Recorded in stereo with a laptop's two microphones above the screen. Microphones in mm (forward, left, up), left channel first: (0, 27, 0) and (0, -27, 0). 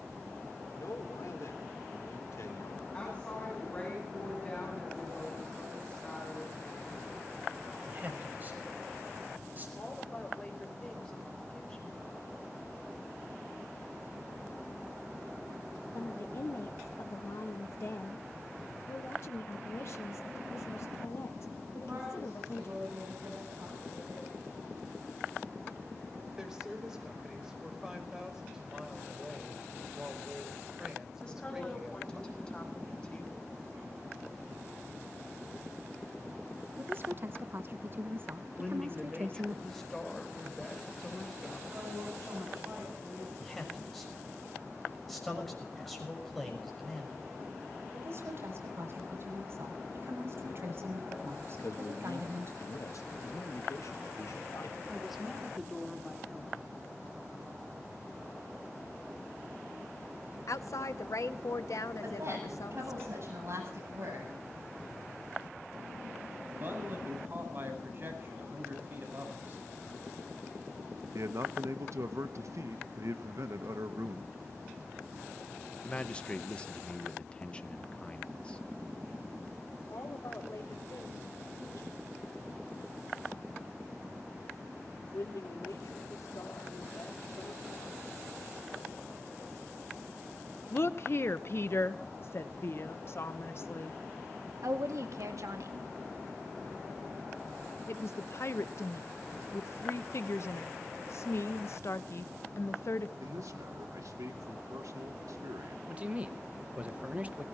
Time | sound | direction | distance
0.8 | a man speaking | 70° left (ahead or behind) | 3.5 m
2.9 | a woman speaking | 20° left (ahead or behind) | 9.5 m
7.9 | a man speaking | 30° right (ahead or behind) | 6 m
9.8 | a woman speaking | 15° left (ahead or behind) | 5.5 m
15.9 | a woman speaking | 55° left (ahead or behind) | 0.9 m
21.7 | a woman speaking | 35° right (ahead or behind) | 7.5 m
26.4 | a woman speaking | 10° right (ahead or behind) | 6 m
31.2 | a woman speaking | 15° left (ahead or behind) | 6 m
36.8 | a woman speaking | 40° right (ahead or behind) | 0.7 m
38.6 | a man speaking | 10° left (ahead or behind) | 4 m
41.7 | a woman speaking | 30° right (ahead or behind) | 7.5 m
43.4 | a man speaking | 5° left (ahead or behind) | 6.5 m
47.9 | a woman speaking | 50° right (ahead or behind) | 6 m
51.5 | a man speaking | 70° left (ahead or behind) | 1.8 m
54.9 | a woman speaking | centre (ahead or behind) | 3 m
60.5 | a woman speaking | 65° left (ahead or behind) | 1.0 m
62.0 | a woman speaking | 50° right (ahead or behind) | 9.5 m
66.5 | a man speaking | 40° right (ahead or behind) | 6.5 m
71.1 | a man speaking | 60° right (ahead or behind) | 1.0 m
75.8 | a man speaking | 20° left (ahead or behind) | 1.1 m
79.9 | a woman speaking | 80° left | 3.5 m
85.1 | a man speaking | 80° left | 3 m
90.7 | a woman speaking | 50° left (ahead or behind) | 0.9 m
94.6 | a woman speaking | 70° right (ahead or behind) | 2.5 m
97.9 | a woman speaking | 55° left (ahead or behind) | 0.7 m
103.2 | a man speaking | 75° right (ahead or behind) | 2 m
105.9 | a man speaking | 25° right (ahead or behind) | 0.9 m